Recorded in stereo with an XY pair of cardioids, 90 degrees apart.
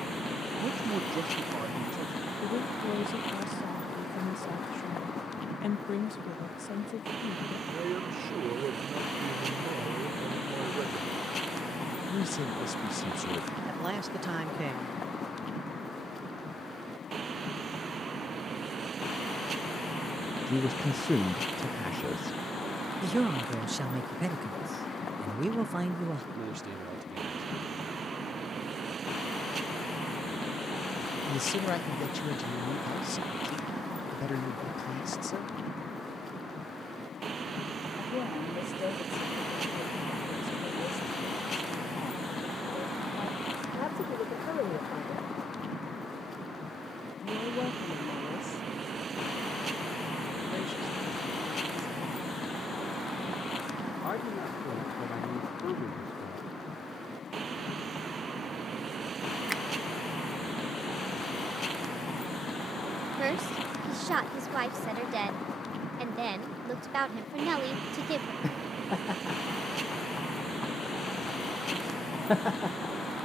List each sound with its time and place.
0.6 s a man speaking: 60° right
2.4 s a woman speaking: 65° left
7.7 s a man speaking: 70° right
12.1 s a man speaking: 60° left
13.7 s a man speaking: 30° right
20.5 s a man speaking: 15° left
23.0 s a man speaking: 20° right
26.3 s a man speaking: 60° right
31.3 s a man speaking: 65° left
38.0 s a woman speaking: 55° left
43.7 s a woman speaking: 70° left
47.2 s a woman speaking: 50° left
54.0 s a man speaking: 65° left
59.5 s a finger snap: 10° right
63.2 s a woman speaking: 50° right
68.4 s laughter: 15° left